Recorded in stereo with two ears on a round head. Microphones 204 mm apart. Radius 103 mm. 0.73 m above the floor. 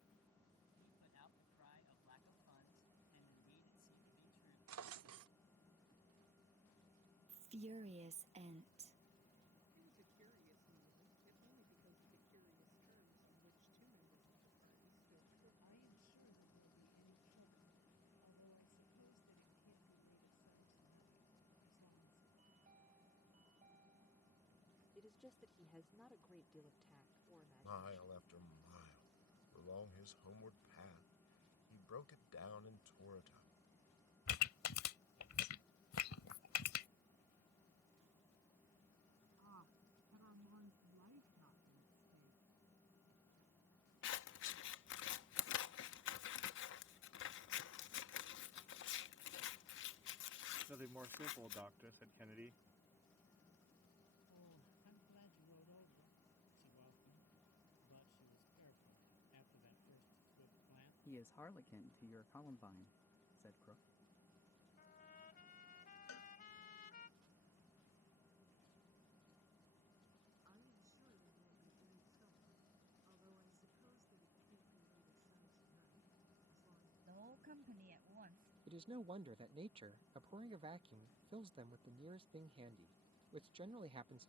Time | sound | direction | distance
0.8 | a man speaking | 80° left | ?
4.7 | a drawer | 70° right (ahead or behind) | ?
7.3 | a woman speaking | 30° right (ahead or behind) | ?
9.8 | a woman speaking | 30° right (ahead or behind) | ?
15.6 | a woman speaking | 80° left | ?
22.4 | a chime | 35° right (ahead or behind) | ?
24.9 | a woman speaking | centre (ahead or behind) | ?
27.6 | a man speaking | 70° left (ahead or behind) | ?
34.3 | a pop | 70° left (ahead or behind) | ?
39.4 | a woman speaking | 65° right (ahead or behind) | ?
44.0 | scissors | 55° left (ahead or behind) | ?
50.7 | a man speaking | 10° right (ahead or behind) | ?
54.3 | a man speaking | 70° left (ahead or behind) | ?
61.0 | a man speaking | 10° left (ahead or behind) | ?
64.8 | a trumpet | 40° left (ahead or behind) | ?
66.1 | a cowbell | 65° left (ahead or behind) | ?
70.5 | a woman speaking | 15° right (ahead or behind) | ?
77.1 | a woman speaking | 40° right (ahead or behind) | ?
78.7 | a man speaking | 25° right (ahead or behind) | ?